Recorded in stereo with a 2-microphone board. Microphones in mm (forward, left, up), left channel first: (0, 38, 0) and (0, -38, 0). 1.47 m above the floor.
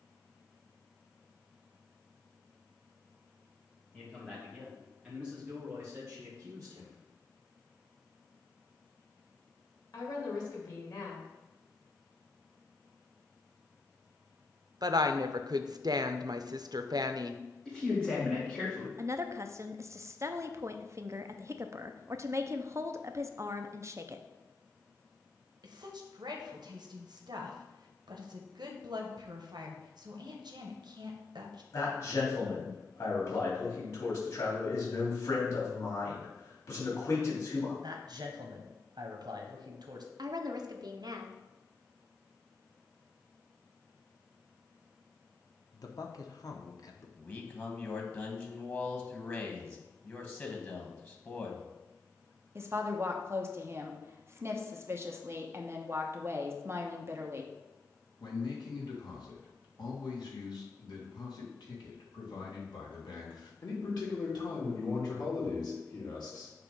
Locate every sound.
3.9 s a man speaking: 5° left (ahead or behind), 2 m; by 7.0 s 60° right (ahead or behind), 1.6 m
9.9 s a woman speaking: 60° left (ahead or behind), 2.5 m
14.8 s a woman speaking: 70° right (ahead or behind), 0.5 m
17.6 s a man speaking: centre (ahead or behind), 1.8 m
19.0 s a woman speaking: 45° right (ahead or behind), 0.5 m
25.6 s a woman speaking: 80° right, 1.0 m
31.7 s a man speaking: 55° left (ahead or behind), 3 m
37.8 s a man speaking: 75° right (ahead or behind), 1.0 m
40.2 s a woman speaking: 70° right (ahead or behind), 0.6 m
45.7 s a man speaking: 60° left (ahead or behind), 0.9 m
47.2 s a man speaking: 30° left (ahead or behind), 1.2 m
52.5 s a woman speaking: 35° right (ahead or behind), 0.9 m
58.2 s a man speaking: 85° left, 1.9 m
63.6 s a man speaking: 70° left (ahead or behind), 2.5 m